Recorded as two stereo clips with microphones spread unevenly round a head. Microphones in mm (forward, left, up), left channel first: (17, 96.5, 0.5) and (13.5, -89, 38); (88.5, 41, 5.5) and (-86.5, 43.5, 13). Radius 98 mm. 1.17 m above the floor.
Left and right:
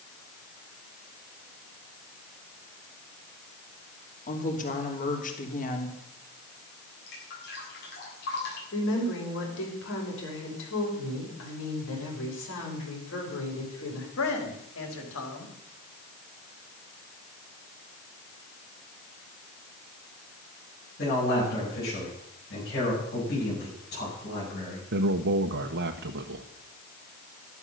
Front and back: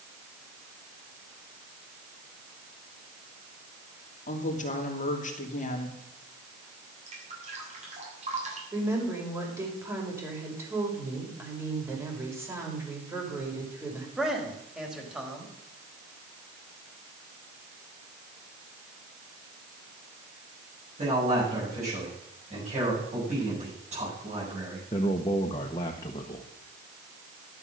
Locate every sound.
4.3 s a woman speaking: 45° left, 3 m
7.1 s dripping: 130° left, 7 m
8.7 s a woman speaking: 105° left, 5.5 m
14.2 s a man speaking: 90° left, 4.5 m
21.0 s a man speaking: 130° left, 9 m
24.9 s a man speaking: 70° right, 1.1 m